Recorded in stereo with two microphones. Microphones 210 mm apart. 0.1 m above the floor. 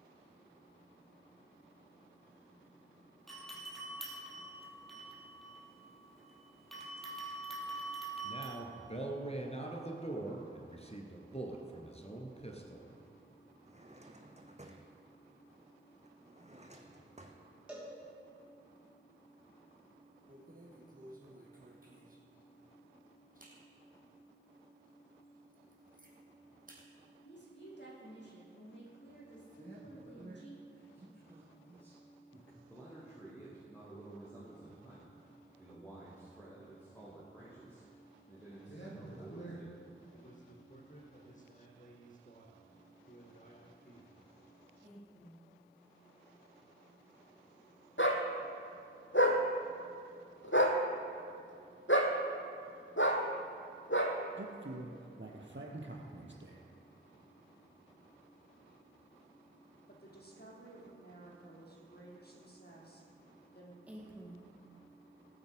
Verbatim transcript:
Now, Bell ran out of the door and received a bullet from his own pistol. Opening and closing my car keys. These few definitions will make clear the similarity of Jeep. The latter tree not alone resembles a pine in the wide spread of its solid branches. And it is yeah, no, no, where? It was the portrait of this lady's daughter who had white feet. Don't feel like a fighting cop next day. But the discovery of America was a great success. Then April.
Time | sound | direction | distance
3.3 | a doorbell | centre (ahead or behind) | 3 m
8.2 | a man speaking | 30° left (ahead or behind) | 1.9 m
13.7 | a drawer | 35° right (ahead or behind) | 1.6 m
17.7 | a cowbell | 5° right (ahead or behind) | 5.5 m
20.3 | keys jangling | 40° right (ahead or behind) | 3 m
27.2 | a woman speaking | 55° left (ahead or behind) | 5 m
29.6 | a man speaking | 30° right (ahead or behind) | 3 m
32.7 | a man speaking | 10° left (ahead or behind) | 4 m
38.7 | a man speaking | 60° left (ahead or behind) | 5 m
40.1 | a man speaking | 40° left (ahead or behind) | 3.5 m
44.8 | a woman speaking | 15° right (ahead or behind) | 5 m
48.0 | a dog barking | 70° left (ahead or behind) | 1.5 m
54.4 | a man speaking | 65° right (ahead or behind) | 2.5 m
59.9 | a woman speaking | 50° left (ahead or behind) | 3.5 m
63.9 | a woman speaking | 5° right (ahead or behind) | 3.5 m